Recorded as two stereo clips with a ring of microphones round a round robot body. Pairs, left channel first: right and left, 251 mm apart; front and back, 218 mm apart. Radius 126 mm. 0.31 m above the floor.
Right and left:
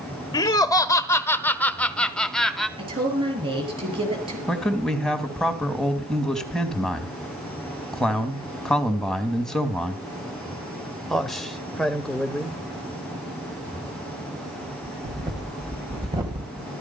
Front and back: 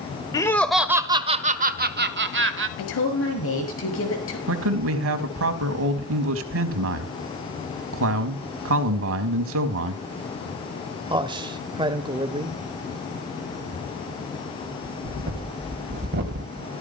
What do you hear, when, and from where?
0.3 s laughter: 40° right, 0.9 m; by 2.7 s straight behind, 1.5 m
2.8 s a woman speaking: 20° left, 6.5 m
4.5 s a man speaking: straight behind, 1.9 m
11.1 s a man speaking: 175° right, 1.0 m
14.8 s breathing: 160° left, 2 m